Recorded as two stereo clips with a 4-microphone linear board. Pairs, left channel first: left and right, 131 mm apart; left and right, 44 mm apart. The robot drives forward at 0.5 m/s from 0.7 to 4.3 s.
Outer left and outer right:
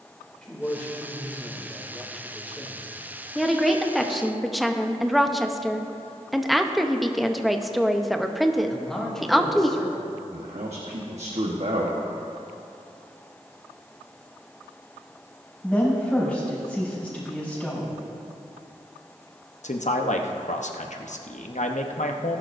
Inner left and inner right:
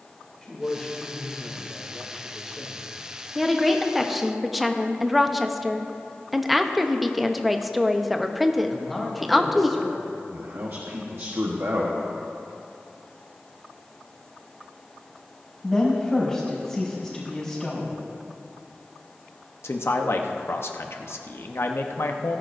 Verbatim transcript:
He had a great affection for Chatham and Rochester, and after he began to write stories that were printed, he often... In the house, people stirred about. Then first it ceases to be a stone. Since I like cross-country skiing, I make my home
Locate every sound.
0.4 s a man speaking: 10° left (ahead or behind), 2.5 m; by 3.2 s 5° left (ahead or behind), 4 m
3.4 s a woman speaking: centre (ahead or behind), 1.2 m
8.7 s a man speaking: 5° left (ahead or behind), 2 m
10.3 s a man speaking: 60° right (ahead or behind), 1.2 m
15.6 s a woman speaking: 10° left (ahead or behind), 4.5 m
19.6 s a man speaking: 70° left (ahead or behind), 0.9 m